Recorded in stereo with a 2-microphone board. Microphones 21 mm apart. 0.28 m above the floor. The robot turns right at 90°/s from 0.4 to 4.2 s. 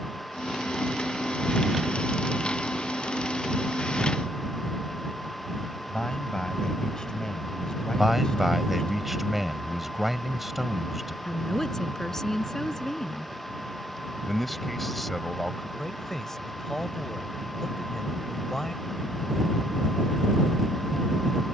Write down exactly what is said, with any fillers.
By and by they reached a man who was grinding By and by they reached a man who was grinding stones to... I know it's in Percy, and so is Van. When this case is settled, I'll... The bright face of a tall boy looked at him with wide...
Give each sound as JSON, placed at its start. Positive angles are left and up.
{"t": 5.9, "sound": "a man speaking", "side_deg": 40}
{"t": 7.9, "sound": "a man speaking", "side_deg": -10}
{"t": 11.2, "sound": "a woman speaking", "side_deg": 15}
{"t": 14.3, "sound": "a man speaking", "side_deg": 5}
{"t": 15.8, "sound": "a man speaking", "side_deg": 20}